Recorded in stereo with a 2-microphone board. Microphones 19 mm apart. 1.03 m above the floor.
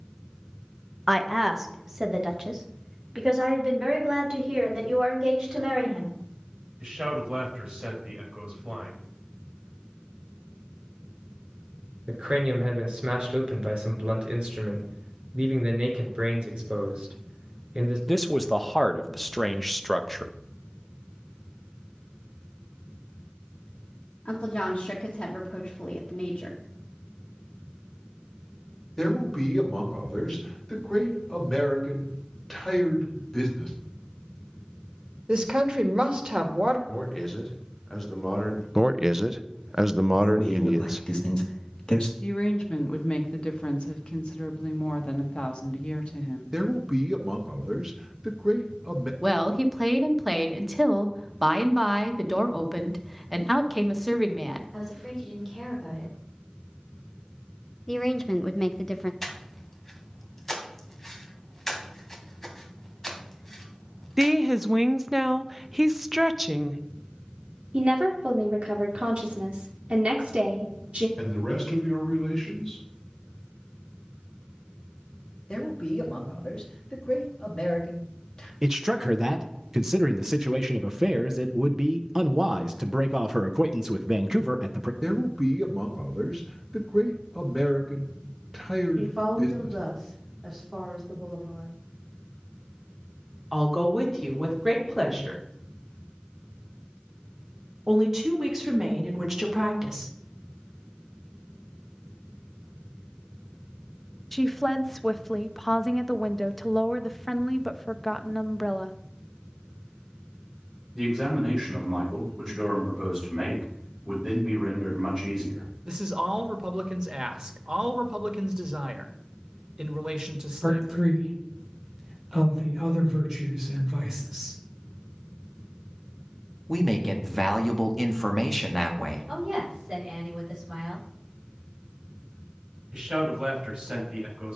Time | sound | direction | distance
1.1 | a woman speaking | 5° left (ahead or behind) | 0.8 m
6.8 | a man speaking | 50° right (ahead or behind) | 4.5 m
12.1 | a man speaking | 60° right (ahead or behind) | 3.5 m
18.1 | a man speaking | 5° left (ahead or behind) | 0.8 m
24.2 | a woman speaking | 65° left (ahead or behind) | 1.5 m
29.0 | a man speaking | 20° left (ahead or behind) | 3 m
35.3 | a woman speaking | 55° right (ahead or behind) | 1.3 m
36.9 | a man speaking | 15° left (ahead or behind) | 2.5 m
38.8 | a man speaking | 25° right (ahead or behind) | 0.6 m
40.1 | a man speaking | 50° left (ahead or behind) | 1.9 m
42.2 | a woman speaking | 65° left (ahead or behind) | 1.3 m
46.5 | a man speaking | 30° right (ahead or behind) | 1.1 m
49.2 | a woman speaking | centre (ahead or behind) | 1.0 m
54.7 | a woman speaking | 15° left (ahead or behind) | 3 m
57.9 | a woman speaking | 20° left (ahead or behind) | 0.7 m
59.2 | breathing | 15° left (ahead or behind) | 1.7 m
64.2 | a woman speaking | 10° right (ahead or behind) | 0.5 m
67.7 | a woman speaking | 70° right (ahead or behind) | 1.9 m
71.2 | a man speaking | 15° left (ahead or behind) | 4 m
75.5 | a man speaking | 50° left (ahead or behind) | 2.5 m
78.6 | a man speaking | 30° right (ahead or behind) | 0.6 m
85.0 | a man speaking | 15° right (ahead or behind) | 1.0 m
89.0 | a woman speaking | centre (ahead or behind) | 3 m
93.5 | a woman speaking | 10° right (ahead or behind) | 2.5 m
97.9 | a woman speaking | 15° right (ahead or behind) | 2 m
104.3 | a woman speaking | 5° left (ahead or behind) | 0.7 m
110.9 | a man speaking | 15° right (ahead or behind) | 6 m
115.8 | a man speaking | 45° right (ahead or behind) | 1.3 m
120.6 | a man speaking | 15° right (ahead or behind) | 3.5 m
126.7 | a man speaking | 5° left (ahead or behind) | 1.5 m
129.3 | a woman speaking | 40° right (ahead or behind) | 5 m
132.9 | a man speaking | 50° right (ahead or behind) | 4.5 m